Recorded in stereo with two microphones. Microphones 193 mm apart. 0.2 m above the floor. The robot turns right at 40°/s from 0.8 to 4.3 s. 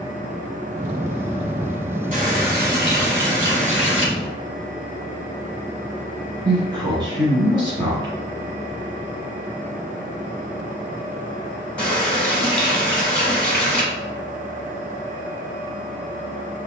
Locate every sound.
2.1 s a running tap: 120° right, 1.1 m; by 4.1 s 40° right, 1.1 m
6.4 s a man speaking: 20° right (ahead or behind), 1.2 m
11.8 s a running tap: 5° left (ahead or behind), 1.2 m